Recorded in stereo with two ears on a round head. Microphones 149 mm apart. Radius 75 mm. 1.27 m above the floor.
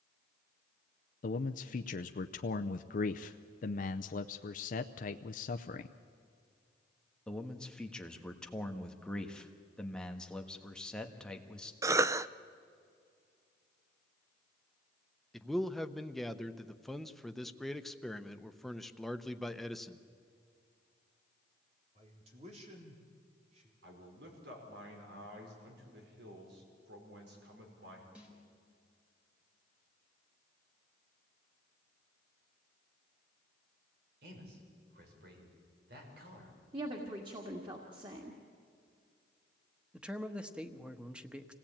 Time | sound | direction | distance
1.2 | a man speaking | 50° left (ahead or behind) | 0.6 m
7.3 | a man speaking | 5° left (ahead or behind) | 1.5 m
11.8 | a cough | 20° right (ahead or behind) | 0.6 m
15.3 | a man speaking | centre (ahead or behind) | 0.9 m
21.9 | a man speaking | 40° right (ahead or behind) | 4 m
23.8 | a man speaking | 70° right (ahead or behind) | 5 m
28.1 | a snare drum | 5° right (ahead or behind) | 4 m
34.2 | a man speaking | 65° right (ahead or behind) | 6 m
36.7 | a woman speaking | 30° right (ahead or behind) | 1.8 m
39.9 | a man speaking | 5° right (ahead or behind) | 1.1 m